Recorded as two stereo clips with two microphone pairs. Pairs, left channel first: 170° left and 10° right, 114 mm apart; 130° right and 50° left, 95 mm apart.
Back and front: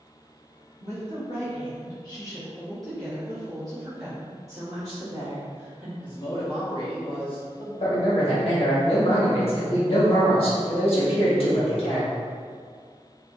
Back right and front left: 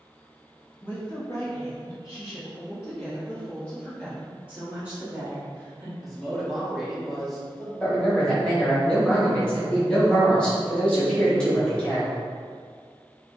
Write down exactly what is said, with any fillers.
With the right hand, she should hold together the folds of her gown. So much the better. And his mode of operating was But remember that men are of no monuments and we've no morals for those who fear to do what they can.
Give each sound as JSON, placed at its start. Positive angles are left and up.
{"t": 0.8, "sound": "a woman speaking", "azimuth_deg": 175, "distance_m": 1.2}
{"t": 4.5, "sound": "a woman speaking", "azimuth_deg": 0, "distance_m": 0.9}
{"t": 6.0, "sound": "a man speaking", "azimuth_deg": 140, "distance_m": 1.0}
{"t": 7.8, "sound": "a man speaking", "azimuth_deg": 155, "distance_m": 1.1}